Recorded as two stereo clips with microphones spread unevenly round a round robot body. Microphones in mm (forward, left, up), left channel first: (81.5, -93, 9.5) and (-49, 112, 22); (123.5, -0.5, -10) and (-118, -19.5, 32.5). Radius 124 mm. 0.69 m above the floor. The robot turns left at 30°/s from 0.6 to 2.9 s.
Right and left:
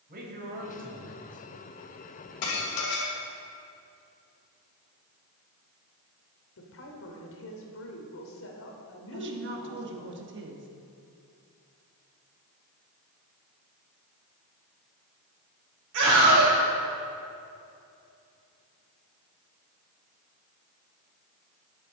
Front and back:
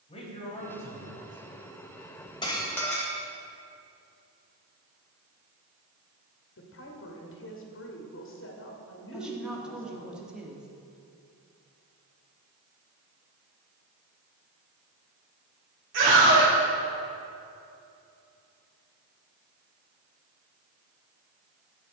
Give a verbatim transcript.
Wave your arms to me. The piper and his brood will set up a Has she not told you what it is?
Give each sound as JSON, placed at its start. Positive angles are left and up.
{"t": 0.1, "sound": "a man speaking", "azimuth_deg": 70, "distance_m": 3.5}
{"t": 2.4, "sound": "dishes clattering", "azimuth_deg": -65, "distance_m": 2.5}
{"t": 6.6, "sound": "a woman speaking", "azimuth_deg": -25, "distance_m": 2.0}
{"t": 9.1, "sound": "a woman speaking", "azimuth_deg": 90, "distance_m": 1.3}
{"t": 15.9, "sound": "a scream", "azimuth_deg": 155, "distance_m": 3.5}